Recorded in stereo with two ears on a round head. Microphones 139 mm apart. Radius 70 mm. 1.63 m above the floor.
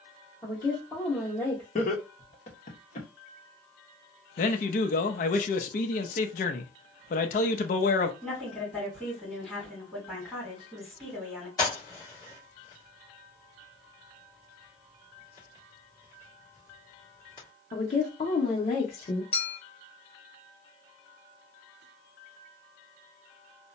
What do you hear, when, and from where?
0.4 s a woman speaking: 10° left (ahead or behind), 1.3 m
1.8 s laughter: 45° left (ahead or behind), 1.0 m
4.4 s a man speaking: 50° left (ahead or behind), 0.5 m
8.2 s a woman speaking: centre (ahead or behind), 1.7 m
11.6 s a pop: 20° left (ahead or behind), 1.6 m
17.7 s a woman speaking: 40° left (ahead or behind), 0.7 m
19.3 s a clink: 35° left (ahead or behind), 1.2 m